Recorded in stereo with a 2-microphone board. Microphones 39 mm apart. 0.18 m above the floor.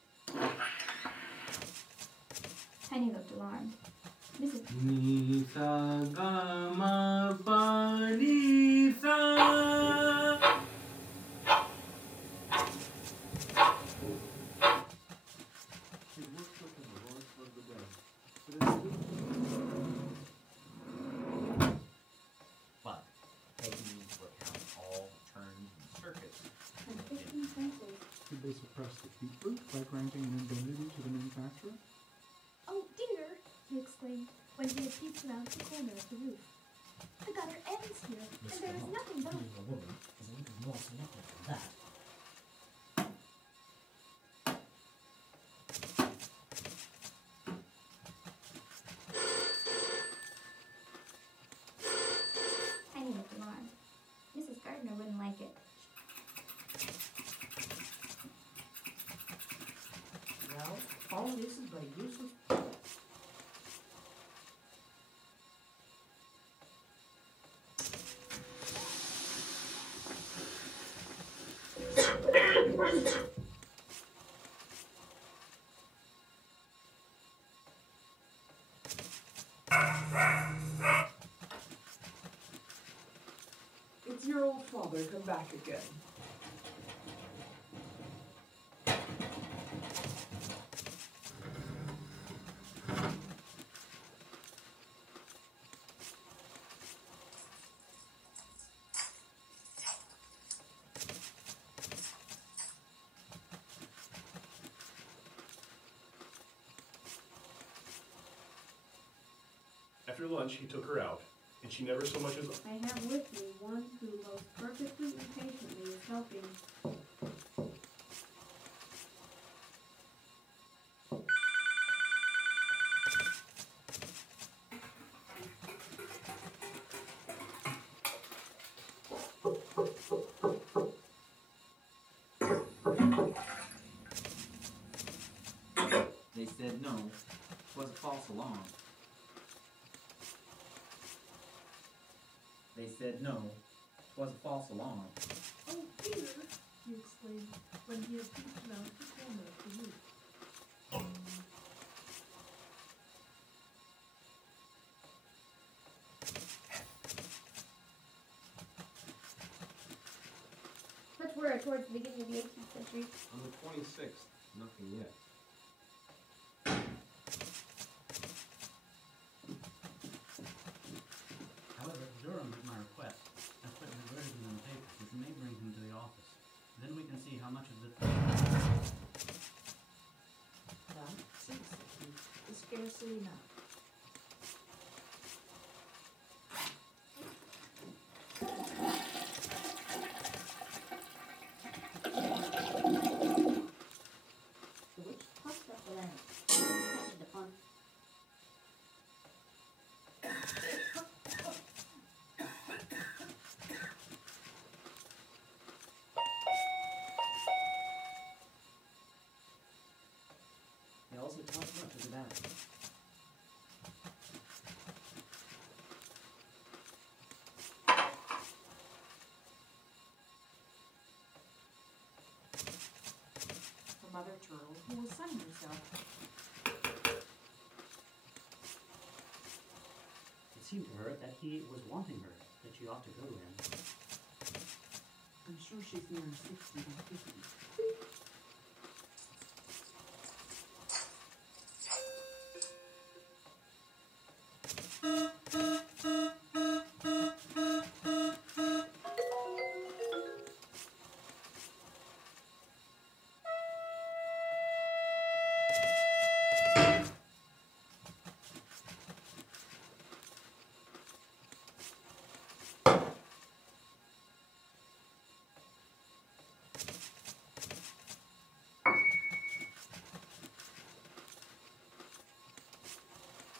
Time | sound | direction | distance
0.3 | a squeak | 40° left (ahead or behind) | 0.8 m
2.9 | a woman speaking | 15° left (ahead or behind) | 1.0 m
4.7 | singing | 40° left (ahead or behind) | 2 m
9.4 | ticking | 50° left (ahead or behind) | 2.5 m
16.2 | a man speaking | 20° left (ahead or behind) | 1.4 m
18.6 | a sliding door | 40° left (ahead or behind) | 0.7 m
22.8 | a man speaking | 20° right (ahead or behind) | 1.0 m
26.8 | a woman speaking | 45° left (ahead or behind) | 2.5 m
28.3 | a man speaking | 15° right (ahead or behind) | 1.1 m
32.7 | a woman speaking | 20° right (ahead or behind) | 1.1 m
38.4 | a man speaking | 20° left (ahead or behind) | 3 m
43.0 | a thud | 30° left (ahead or behind) | 0.8 m
49.1 | a phone ringing | 65° left (ahead or behind) | 1.4 m
52.9 | a woman speaking | 5° right (ahead or behind) | 1.7 m
56.0 | scissors | 40° left (ahead or behind) | 0.8 m
60.5 | a man speaking | 35° left (ahead or behind) | 1.6 m
62.5 | hammering | 10° left (ahead or behind) | 1.4 m
67.8 | breathing | 25° left (ahead or behind) | 1.9 m
73.4 | a thud | 30° right (ahead or behind) | 1.1 m
79.7 | a dog barking | centre (ahead or behind) | 0.8 m
81.5 | a drawer | 15° left (ahead or behind) | 2 m
84.0 | a woman speaking | 40° left (ahead or behind) | 2 m
86.2 | a rattle | 80° left | 1.0 m
91.3 | a drawer | 20° right (ahead or behind) | 1.1 m
97.3 | tearing paper | 20° left (ahead or behind) | 2.5 m
110.1 | a man speaking | centre (ahead or behind) | 2 m
112.6 | a woman speaking | 35° left (ahead or behind) | 2.0 m
116.8 | knocking | 15° left (ahead or behind) | 0.9 m
121.3 | a phone ringing | 5° left (ahead or behind) | 1.4 m
124.7 | footsteps | 35° left (ahead or behind) | 1.4 m
129.4 | knocking | centre (ahead or behind) | 1.7 m
132.4 | a toilet flushing | 55° left (ahead or behind) | 1.0 m
136.3 | a man speaking | 15° right (ahead or behind) | 1.9 m
142.8 | a man speaking | 35° left (ahead or behind) | 2.5 m
145.7 | a woman speaking | 10° left (ahead or behind) | 2.5 m
150.9 | a clunk | 30° left (ahead or behind) | 2.5 m
156.7 | whispering | 20° left (ahead or behind) | 1.5 m
161.2 | a woman speaking | 35° left (ahead or behind) | 1.8 m
163.3 | a man speaking | 15° left (ahead or behind) | 1.7 m
166.7 | a gunshot | 30° left (ahead or behind) | 2.5 m
169.4 | tapping | 25° left (ahead or behind) | 2.0 m
171.8 | a man speaking | 20° left (ahead or behind) | 2 m
178.0 | a sliding door | 40° left (ahead or behind) | 2 m
180.9 | a woman speaking | 25° left (ahead or behind) | 1.7 m
186.5 | a zipper | 15° left (ahead or behind) | 1.5 m
188.4 | a toilet flushing | 10° right (ahead or behind) | 0.9 m
195.0 | a woman speaking | 25° left (ahead or behind) | 1.1 m
196.5 | a chime | 20° left (ahead or behind) | 0.5 m
200.2 | a cough | 35° left (ahead or behind) | 2.5 m
206.2 | a chime | 20° left (ahead or behind) | 1.2 m
211.1 | a man speaking | 5° left (ahead or behind) | 1.7 m
217.9 | dishes clattering | 40° left (ahead or behind) | 1.0 m
224.0 | a woman speaking | 10° left (ahead or behind) | 1.1 m
225.9 | tapping | 40° left (ahead or behind) | 0.5 m
230.6 | a man speaking | 10° left (ahead or behind) | 1.4 m
235.4 | a woman speaking | 15° left (ahead or behind) | 2.5 m
237.8 | a cowbell | 40° left (ahead or behind) | 2 m
239.2 | tearing paper | 20° left (ahead or behind) | 2 m
241.9 | a ringtone | 55° left (ahead or behind) | 2 m
245.0 | an alarm | 50° left (ahead or behind) | 2.0 m
249.0 | a ringtone | 15° left (ahead or behind) | 2.5 m
253.4 | a trumpet | 35° left (ahead or behind) | 2.0 m
256.8 | a gunshot | centre (ahead or behind) | 0.6 m
262.9 | hammering | 20° right (ahead or behind) | 0.7 m
268.9 | a piano | 15° left (ahead or behind) | 0.6 m